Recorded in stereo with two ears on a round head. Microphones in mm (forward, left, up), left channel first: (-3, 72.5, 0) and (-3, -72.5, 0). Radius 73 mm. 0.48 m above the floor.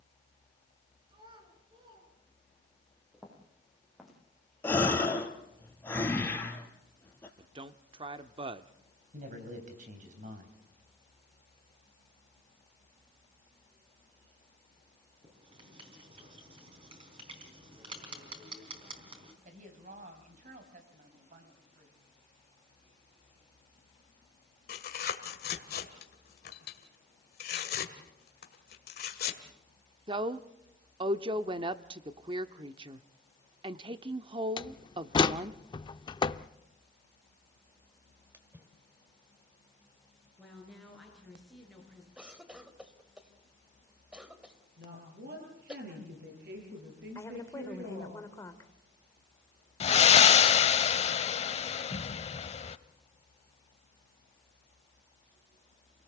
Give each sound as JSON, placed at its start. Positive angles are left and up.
{"t": 1.1, "sound": "a child speaking", "side_deg": -30, "distance_m": 5.5}
{"t": 3.1, "sound": "footsteps", "side_deg": -5, "distance_m": 5.5}
{"t": 4.6, "sound": "a gasp", "side_deg": 15, "distance_m": 2.0}
{"t": 7.4, "sound": "a man speaking", "side_deg": -30, "distance_m": 0.8}
{"t": 9.1, "sound": "a man speaking", "side_deg": -50, "distance_m": 3.5}
{"t": 15.2, "sound": "writing", "side_deg": -30, "distance_m": 4.0}
{"t": 19.4, "sound": "a woman speaking", "side_deg": -50, "distance_m": 3.5}
{"t": 24.7, "sound": "tearing paper", "side_deg": 60, "distance_m": 2.0}
{"t": 30.1, "sound": "a woman speaking", "side_deg": -30, "distance_m": 0.8}
{"t": 34.6, "sound": "a door slam", "side_deg": 25, "distance_m": 0.5}
{"t": 38.3, "sound": "a splash", "side_deg": -10, "distance_m": 1.8}
{"t": 40.4, "sound": "a woman speaking", "side_deg": 0, "distance_m": 6.5}
{"t": 42.2, "sound": "a cough", "side_deg": -5, "distance_m": 2.5}
{"t": 44.8, "sound": "a woman speaking", "side_deg": -65, "distance_m": 9.5}
{"t": 47.1, "sound": "a woman speaking", "side_deg": 20, "distance_m": 1.9}
{"t": 49.8, "sound": "breathing", "side_deg": 40, "distance_m": 0.8}